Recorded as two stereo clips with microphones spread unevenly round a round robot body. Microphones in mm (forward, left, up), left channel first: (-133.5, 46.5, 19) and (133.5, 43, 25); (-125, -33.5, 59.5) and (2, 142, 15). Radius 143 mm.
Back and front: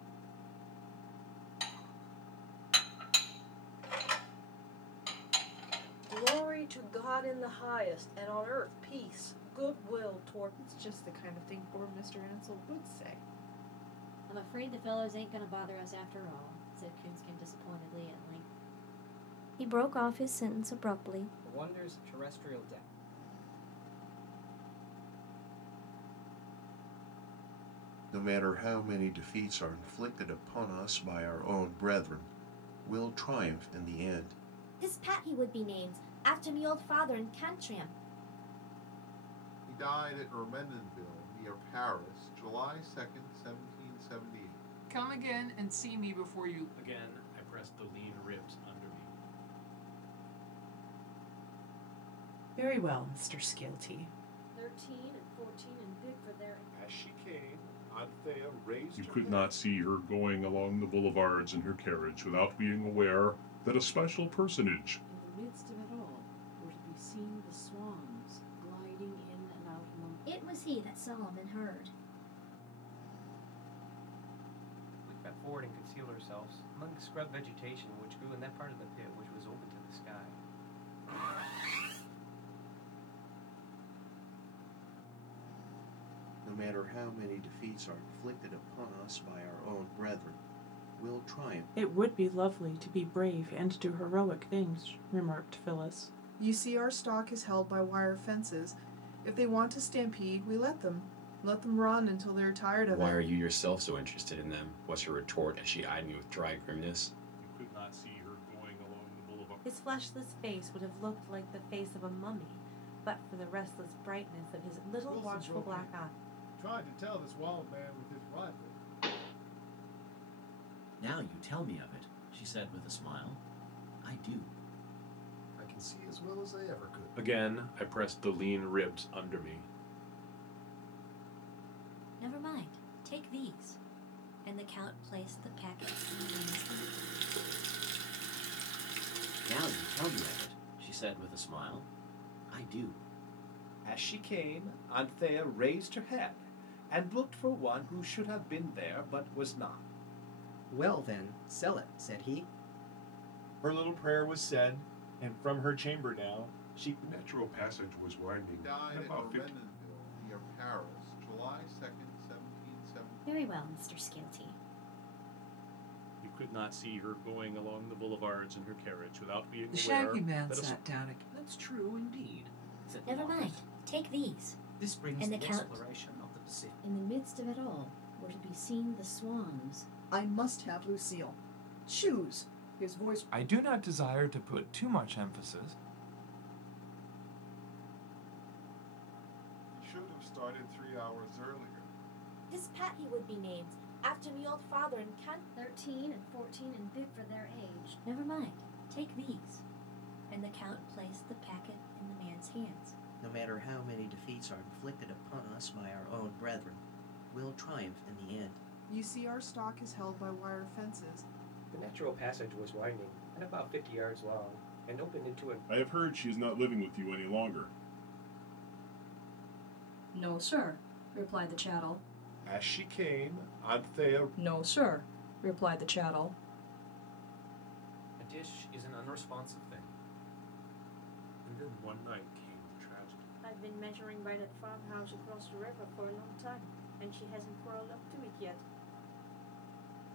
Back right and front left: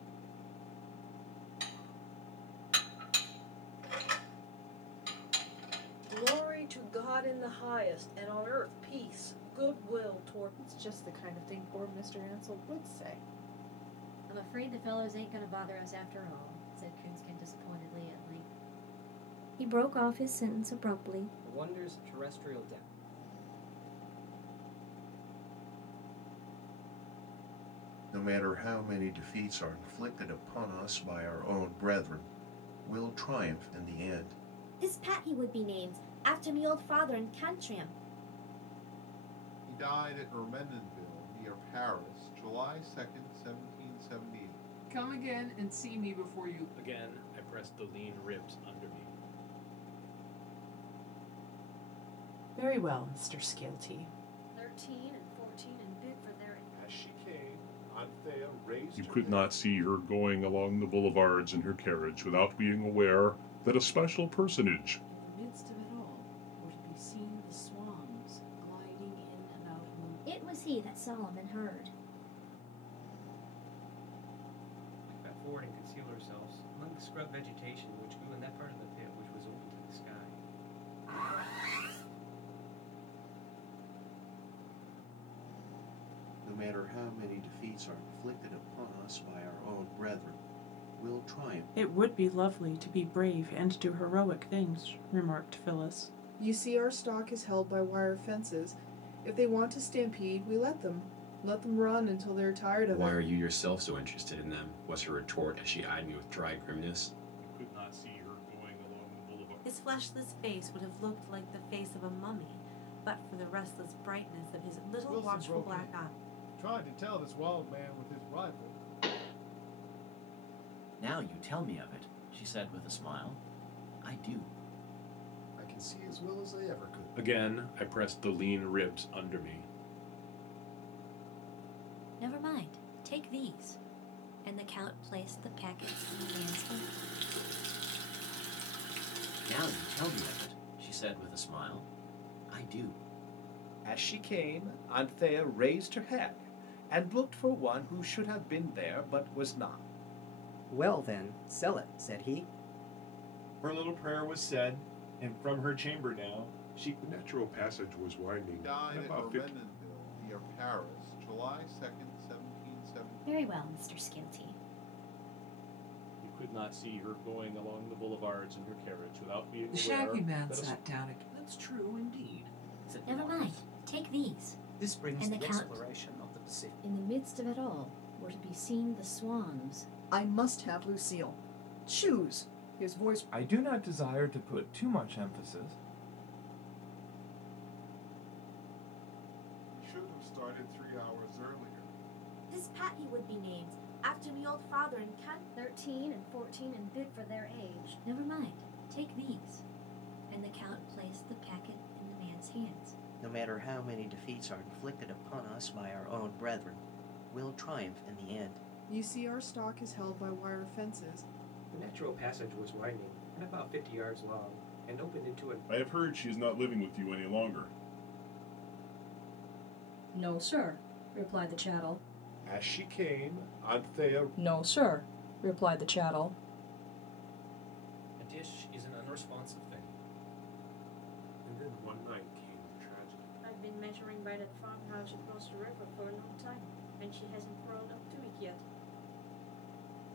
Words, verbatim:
Glory to God in the highest, and on earth peace, goodwill toward... It's just the kind of thing poor Mister Ansel would say. I'm afraid the fellows ain't going to bother us after all, said Coonskin disappointedly at length. He broke off his sentence abruptly. The wonders of terrestrial death. No matter how many defeats are inflicted upon us by our own brethren, we'll triumph in the end. His pet he would be named, after me old father in Cantrim. He died at Ermenonville, near Paris, July second, seventeen seventy-eight. Come again and see me before you... Again, I pressed the lean ribs under me. Very well, Mister Skeelty. Thirteen and fourteen and big for their... As she came, Anthea raised You could not see her going along the boulevards in her carriage without being aware that a special personage... In the midst of it all were to be seen the swans gliding in and out among... It was he that saw and heard. She got forward and concealed ourselves among the scrub vegetation which grew in that part of the pit which was open to the sky. No matter how many defeats are inflicted upon us by our own brethren, we'll triumph. It would be lovely to be brave and do heroic things, remarked Phyllis. You see our stock is held by wire fences. If they want to stampede, we let them. Let them run until they're tired of it. Why are you yourself so interested in them? Was her retort as she eyed me with dry grimness. You could not see her going along the boulevard. His fleshless face would have looked like the face of a mummy, but for the restless brightness of his little Wilson watchful black eye. Tried to tell this wild man with his rifle. Now you tell me of it, she said with a smile. I do. I can see as well as I ever could. Again, I pressed the lean ribs under me. Never mind. Take these. And the Count placed the packets in his hand. Now you tell me of it, she said with a smile. I do. As she came, Anthea raised her head, and looked for one who should have been there, but was not. Well then, sell it, said he. Her little prayer was said, and from her chamber now, she... The natural passage was winding. Died at Ermenonville, near Paris, July second, seventeen seventy. Very well, Mister Skeelty. You could not see her going along the boulevards in her carriage without being aware... The shaggy man sat down again. That's true, indeed. Never mind. Take these. This brings the, the exploration of the Pacific. In the midst of it all were to be seen the swans. I must have Lucille. Choose. His voice... I do not desire to put too much emphasis. You should have started three hours earlier. This Patty would be named, after me old father in Kent. Thirteen and fourteen and big for their age. Never mind. Take these. And the Count placed the packet in the man's hands. No matter how many defeats are inflicted upon us by our own brethren, we'll triumph in the end. You see our stock is held by wire fences. The natural passage was winding, and about fifty yards long, and opened into a... I have heard she is not living with you any longer. No, sir, replied the chattel. As she came, Anthea... No, sir, replied the chattel. A dish is an unresponsive thing. And then one night came the tragedy. I've been measuring by that farmhouse across the river for a long time, and she hasn't crawled up to it yet.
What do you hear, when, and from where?
1.6 s dishes clattering: 90° left, 1.5 m
6.0 s a woman speaking: 95° left, 1.4 m
10.6 s a woman speaking: 120° left, 1.1 m
14.3 s a woman speaking: 65° left, 0.8 m
19.6 s a woman speaking: 90° left, 0.5 m
21.4 s a man speaking: 105° left, 1.2 m
28.1 s a man speaking: 30° left, 1.0 m
34.8 s a woman speaking: 115° left, 1.2 m
39.7 s a man speaking: 105° left, 1.4 m
44.9 s a woman speaking: straight ahead, 0.7 m
46.8 s a man speaking: 170° left, 1.0 m
52.6 s a woman speaking: 25° left, 0.9 m
54.6 s a woman speaking: 120° right, 0.8 m
56.7 s a man speaking: 40° left, 1.3 m
59.0 s a man speaking: 170° right, 0.6 m
65.1 s a woman speaking: 85° right, 0.9 m
70.3 s a woman speaking: 150° left, 0.8 m
75.1 s a man speaking: 85° left, 1.5 m
81.1 s a zipper: 60° left, 1.2 m
86.5 s a man speaking: 50° left, 0.7 m
91.8 s a woman speaking: 90° right, 0.5 m
96.4 s a woman speaking: 25° left, 0.8 m
102.9 s a man speaking: 55° left, 1.0 m
107.4 s a man speaking: 100° left, 1.6 m
109.7 s a woman speaking: 90° right, 0.6 m
115.1 s a man speaking: 135° right, 0.5 m
119.0 s a pop: 150° right, 1.1 m
121.0 s a man speaking: 145° left, 1.2 m
125.6 s a man speaking: straight behind, 1.4 m
127.2 s a man speaking: 95° right, 0.7 m
132.2 s a woman speaking: 140° right, 0.6 m
135.8 s a running tap: 45° left, 0.6 m
139.5 s a man speaking: 85° right, 0.9 m
143.8 s a man speaking: 160° right, 0.7 m
150.7 s a man speaking: 145° left, 0.6 m
153.6 s a man speaking: 120° left, 1.1 m
157.0 s a man speaking: straight behind, 0.9 m
158.5 s a man speaking: 175° right, 0.7 m
163.3 s a woman speaking: 110° left, 1.4 m
166.2 s a man speaking: 10° left, 0.5 m
169.7 s a woman speaking: 50° left, 0.7 m
171.3 s a man speaking: 50° left, 0.8 m
173.1 s a woman speaking: 65° left, 1.2 m
174.8 s a man speaking: 150° left, 1.1 m
176.8 s a woman speaking: 125° left, 0.8 m
180.1 s a woman speaking: 135° right, 0.5 m
183.3 s a man speaking: 25° right, 0.5 m
189.7 s a man speaking: 30° left, 1.3 m
192.5 s a woman speaking: 65° left, 1.2 m
195.6 s a woman speaking: 145° left, 0.9 m
198.1 s a woman speaking: 95° left, 0.9 m
203.2 s a man speaking: 140° left, 0.8 m
208.9 s a woman speaking: 170° left, 0.6 m
211.7 s a man speaking: 70° left, 1.3 m
215.7 s a man speaking: 60° right, 0.6 m
220.1 s a woman speaking: 35° left, 1.5 m
222.5 s a man speaking: 40° left, 0.9 m
224.4 s a woman speaking: 160° left, 0.6 m
228.2 s a man speaking: 95° left, 1.6 m
231.5 s a man speaking: 40° left, 1.2 m
233.4 s a woman speaking: 80° left, 1.3 m